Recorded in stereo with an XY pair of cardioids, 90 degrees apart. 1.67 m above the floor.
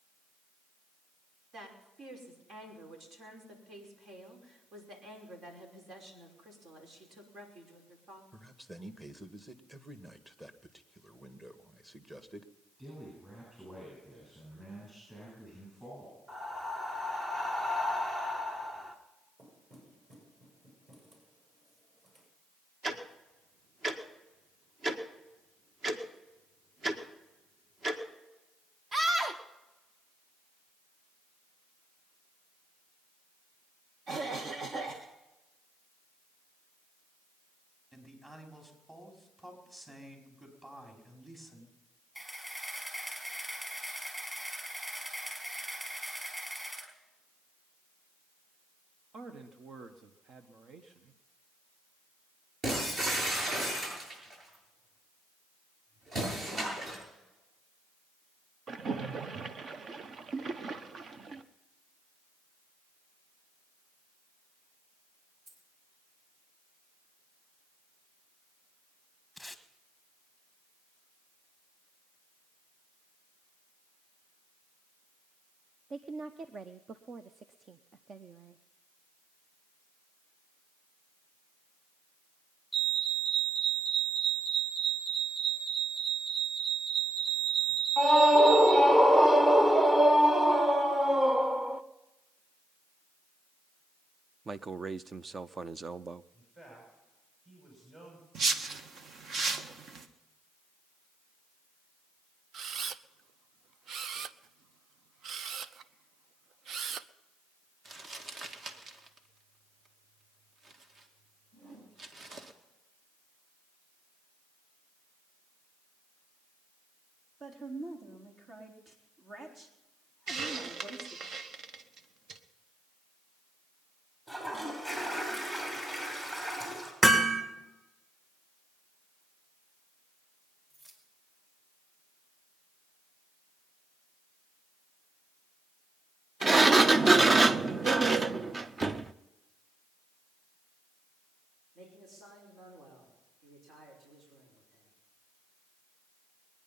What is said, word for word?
That fiercest anger which turns the face pale was the anger that had possession of Crystal as she took refuge with her father. Perhaps then he pays a visit every night to that particular window, I suggested. Dilly raps away at this, and the man staggers and falls. And the animals all stopped saying goodbye and listened. Ardent words of admiration. They could not get ready before the sixteenth of February. Michael raised himself on his elbow. In fact, he was known... But her mother only cried, "Wretch, I don't know, wasted." Making a sign to Manuel, he retired to his room.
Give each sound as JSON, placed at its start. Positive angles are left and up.
{"t": 1.5, "sound": "a woman speaking", "azimuth_deg": -65, "distance_m": 5.0}
{"t": 8.3, "sound": "a man speaking", "azimuth_deg": -20, "distance_m": 1.8}
{"t": 12.8, "sound": "a man speaking", "azimuth_deg": -20, "distance_m": 9.5}
{"t": 16.3, "sound": "breathing", "azimuth_deg": -45, "distance_m": 3.0}
{"t": 19.4, "sound": "knocking", "azimuth_deg": -35, "distance_m": 7.0}
{"t": 22.8, "sound": "ticking", "azimuth_deg": -45, "distance_m": 2.0}
{"t": 28.9, "sound": "a scream", "azimuth_deg": -35, "distance_m": 0.9}
{"t": 34.1, "sound": "a cough", "azimuth_deg": -60, "distance_m": 1.6}
{"t": 37.9, "sound": "a man speaking", "azimuth_deg": -20, "distance_m": 5.5}
{"t": 42.1, "sound": "a camera shutter", "azimuth_deg": -10, "distance_m": 5.0}
{"t": 49.1, "sound": "a man speaking", "azimuth_deg": -65, "distance_m": 1.2}
{"t": 52.6, "sound": "breaking glass", "azimuth_deg": -50, "distance_m": 9.0}
{"t": 58.7, "sound": "a splash", "azimuth_deg": -55, "distance_m": 1.1}
{"t": 65.5, "sound": "a dropped coin", "azimuth_deg": -45, "distance_m": 5.0}
{"t": 69.4, "sound": "tape being pulled", "azimuth_deg": -5, "distance_m": 1.6}
{"t": 75.9, "sound": "a woman speaking", "azimuth_deg": -50, "distance_m": 0.8}
{"t": 82.7, "sound": "a fire alarm", "azimuth_deg": -10, "distance_m": 1.3}
{"t": 88.0, "sound": "a scream", "azimuth_deg": -15, "distance_m": 1.0}
{"t": 94.5, "sound": "a man speaking", "azimuth_deg": -35, "distance_m": 0.5}
{"t": 96.3, "sound": "a man speaking", "azimuth_deg": -25, "distance_m": 6.5}
{"t": 98.3, "sound": "a whoosh", "azimuth_deg": -65, "distance_m": 1.3}
{"t": 102.5, "sound": "a camera shutter", "azimuth_deg": -65, "distance_m": 0.7}
{"t": 107.8, "sound": "crumpling", "azimuth_deg": -50, "distance_m": 2.0}
{"t": 111.5, "sound": "a whoosh", "azimuth_deg": -70, "distance_m": 8.0}
{"t": 117.4, "sound": "a woman speaking", "azimuth_deg": -55, "distance_m": 4.0}
{"t": 120.3, "sound": "a hiss", "azimuth_deg": -65, "distance_m": 1.1}
{"t": 124.3, "sound": "a toilet flushing", "azimuth_deg": -25, "distance_m": 6.0}
{"t": 127.0, "sound": "hammering", "azimuth_deg": -30, "distance_m": 3.0}
{"t": 130.7, "sound": "keys jangling", "azimuth_deg": -30, "distance_m": 5.0}
{"t": 136.4, "sound": "a sliding door", "azimuth_deg": -35, "distance_m": 0.7}
{"t": 141.8, "sound": "a man speaking", "azimuth_deg": -70, "distance_m": 5.5}